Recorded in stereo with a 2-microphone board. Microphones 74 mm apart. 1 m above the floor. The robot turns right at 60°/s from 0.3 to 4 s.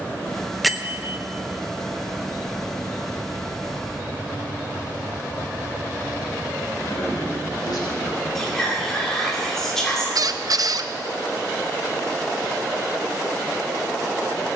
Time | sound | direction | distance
0.6 | a bell | straight behind | 0.6 m
6.9 | a man speaking | 65° left (ahead or behind) | 4.5 m
8.3 | whispering | 5° left (ahead or behind) | 2.5 m
10.2 | a squeak | 55° right (ahead or behind) | 0.6 m